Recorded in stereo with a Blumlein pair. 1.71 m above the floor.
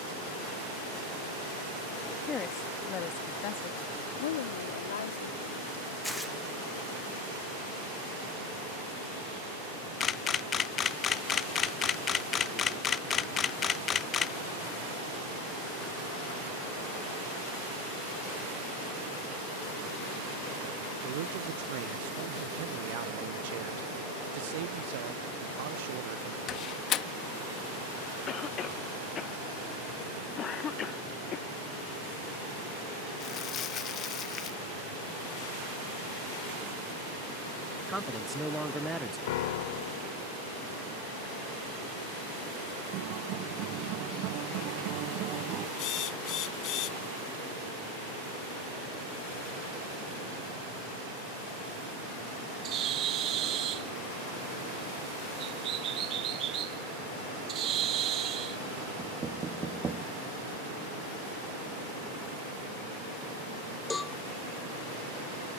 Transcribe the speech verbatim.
Paris, let us confess it. Willingly allows me. The roof of the train swung heavily out on the chairs. To save himself, on shoulder. Confidence no longer matters.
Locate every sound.
2.2 s a woman speaking: 20° left; by 5.9 s 70° left
6.0 s tearing paper: straight ahead
10.0 s a camera shutter: 25° left
21.0 s a man speaking: 50° right
26.5 s a door slam: 30° left
28.3 s a cough: 25° left
33.2 s crumpling: 30° left
37.9 s a man speaking: straight ahead
39.3 s a piano: 55° left
42.9 s a guitar: 40° right
45.8 s a drill: 40° left
52.6 s a bird: 35° right
59.0 s knocking: 15° right
63.9 s a cowbell: 15° left